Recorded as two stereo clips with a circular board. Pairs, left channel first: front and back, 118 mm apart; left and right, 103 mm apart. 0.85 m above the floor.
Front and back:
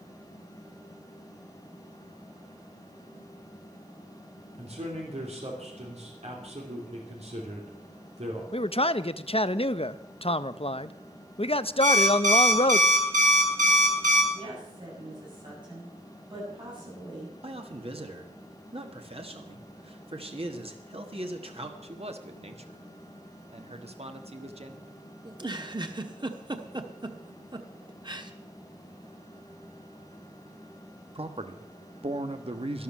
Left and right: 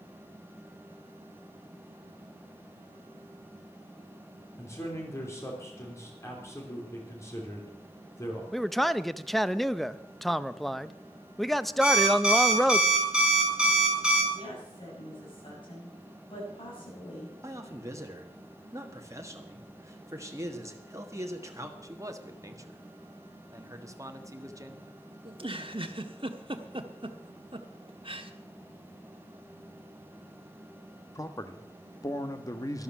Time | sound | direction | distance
4.6 | a man speaking | 150° left | 3 m
8.5 | a man speaking | straight ahead | 0.5 m
11.8 | an alarm clock | 170° right | 4.5 m
14.3 | a woman speaking | 130° left | 7.5 m
17.4 | a man speaking | 150° right | 1.7 m
21.8 | a man speaking | 150° right | 1.4 m
25.2 | a giggle | 125° right | 1.1 m
31.1 | a man speaking | 145° left | 1.1 m